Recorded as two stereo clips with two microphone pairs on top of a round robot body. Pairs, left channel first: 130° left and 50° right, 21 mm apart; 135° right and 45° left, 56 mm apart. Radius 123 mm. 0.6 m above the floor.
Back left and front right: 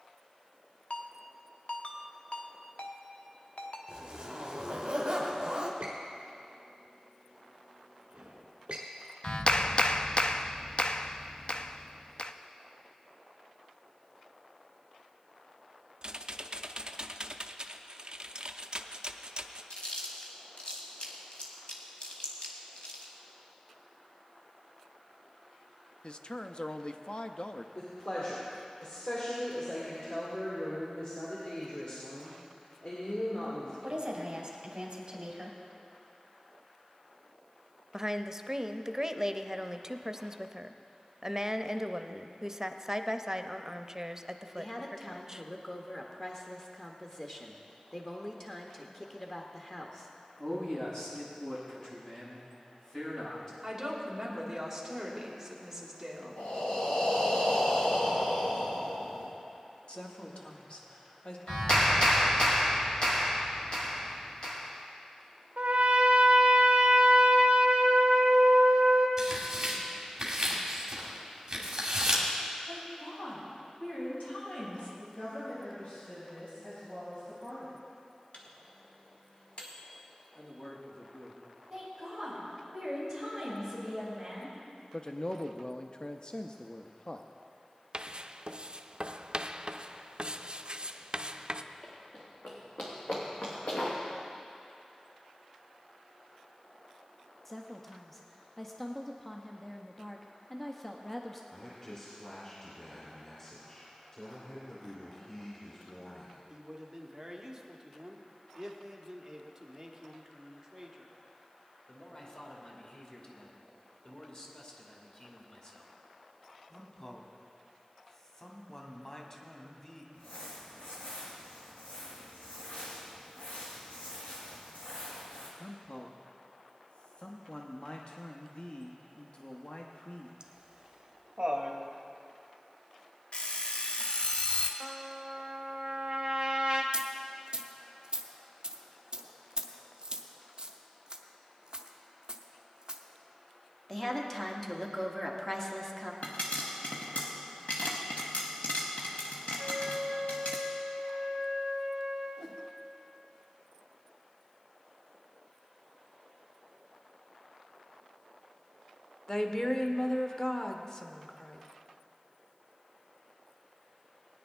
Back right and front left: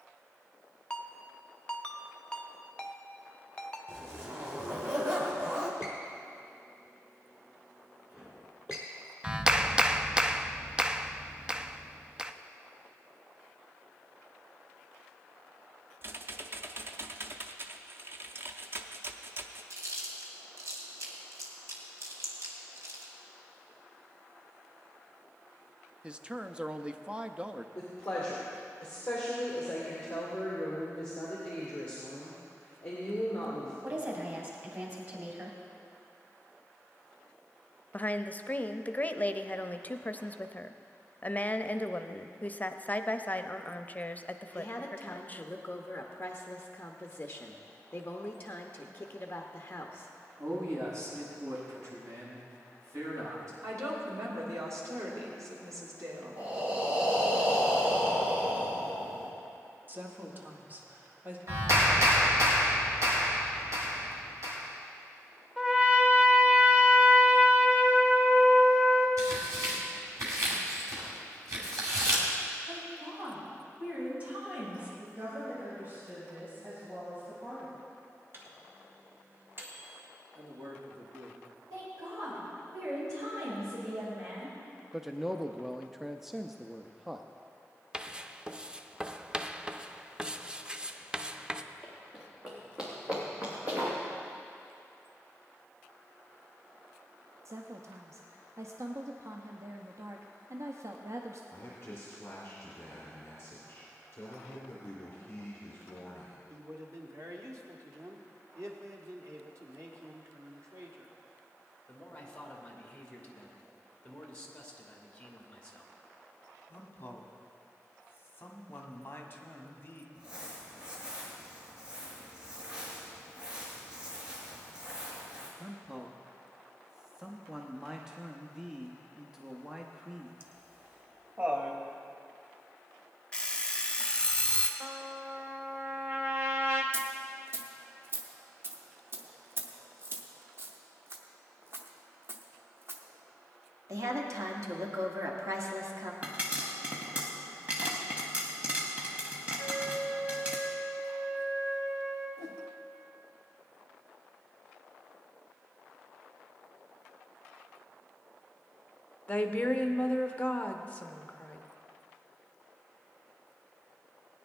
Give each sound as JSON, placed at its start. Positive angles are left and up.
{"t": 0.9, "sound": "a ringtone", "azimuth_deg": 155, "distance_m": 1.0}
{"t": 3.9, "sound": "a zipper", "azimuth_deg": 0, "distance_m": 1.8}
{"t": 5.8, "sound": "a squeak", "azimuth_deg": -20, "distance_m": 0.6}
{"t": 9.2, "sound": "a clap", "azimuth_deg": 120, "distance_m": 0.7}
{"t": 16.0, "sound": "typing on a keyboard", "azimuth_deg": -5, "distance_m": 0.5}
{"t": 19.7, "sound": "chewing", "azimuth_deg": 80, "distance_m": 1.2}
{"t": 26.0, "sound": "a man speaking", "azimuth_deg": 115, "distance_m": 0.7}
{"t": 27.8, "sound": "a woman speaking", "azimuth_deg": 155, "distance_m": 2.5}
{"t": 33.8, "sound": "a woman speaking", "azimuth_deg": -5, "distance_m": 3.0}
{"t": 37.9, "sound": "a woman speaking", "azimuth_deg": -105, "distance_m": 0.7}
{"t": 44.5, "sound": "a woman speaking", "azimuth_deg": 180, "distance_m": 0.9}
{"t": 50.4, "sound": "a man speaking", "azimuth_deg": 65, "distance_m": 5.0}
{"t": 53.6, "sound": "a woman speaking", "azimuth_deg": 20, "distance_m": 2.5}
{"t": 56.4, "sound": "breathing", "azimuth_deg": 110, "distance_m": 2.0}
{"t": 59.9, "sound": "a woman speaking", "azimuth_deg": 95, "distance_m": 1.9}
{"t": 61.5, "sound": "a clap", "azimuth_deg": 75, "distance_m": 4.0}
{"t": 65.6, "sound": "a trumpet", "azimuth_deg": -25, "distance_m": 0.7}
{"t": 69.2, "sound": "tearing paper", "azimuth_deg": 15, "distance_m": 2.5}
{"t": 72.7, "sound": "a woman speaking", "azimuth_deg": 110, "distance_m": 4.0}
{"t": 75.0, "sound": "a woman speaking", "azimuth_deg": 100, "distance_m": 4.5}
{"t": 78.3, "sound": "a microwave", "azimuth_deg": 90, "distance_m": 1.8}
{"t": 80.3, "sound": "a man speaking", "azimuth_deg": 85, "distance_m": 1.9}
{"t": 81.7, "sound": "a woman speaking", "azimuth_deg": 45, "distance_m": 3.5}
{"t": 84.9, "sound": "a man speaking", "azimuth_deg": 135, "distance_m": 0.7}
{"t": 87.9, "sound": "writing", "azimuth_deg": -30, "distance_m": 0.6}
{"t": 91.8, "sound": "running footsteps", "azimuth_deg": 140, "distance_m": 2.5}
{"t": 97.5, "sound": "a woman speaking", "azimuth_deg": 40, "distance_m": 0.8}
{"t": 101.5, "sound": "a man speaking", "azimuth_deg": 180, "distance_m": 3.0}
{"t": 106.5, "sound": "a man speaking", "azimuth_deg": 15, "distance_m": 1.7}
{"t": 111.9, "sound": "a man speaking", "azimuth_deg": 160, "distance_m": 2.5}
{"t": 116.7, "sound": "a man speaking", "azimuth_deg": 180, "distance_m": 2.0}
{"t": 120.1, "sound": "crumpling", "azimuth_deg": 115, "distance_m": 2.5}
{"t": 125.6, "sound": "a man speaking", "azimuth_deg": 125, "distance_m": 1.0}
{"t": 130.4, "sound": "laughter", "azimuth_deg": -10, "distance_m": 1.6}
{"t": 133.3, "sound": "an alarm clock", "azimuth_deg": 160, "distance_m": 1.0}
{"t": 134.8, "sound": "a trumpet", "azimuth_deg": 0, "distance_m": 1.3}
{"t": 136.9, "sound": "a dropped coin", "azimuth_deg": -5, "distance_m": 0.8}
{"t": 143.9, "sound": "a woman speaking", "azimuth_deg": 50, "distance_m": 1.7}
{"t": 146.2, "sound": "a pop", "azimuth_deg": 105, "distance_m": 0.6}
{"t": 149.6, "sound": "a flute", "azimuth_deg": 140, "distance_m": 3.5}
{"t": 152.4, "sound": "a whoosh", "azimuth_deg": 60, "distance_m": 0.6}
{"t": 159.3, "sound": "a woman speaking", "azimuth_deg": 175, "distance_m": 1.2}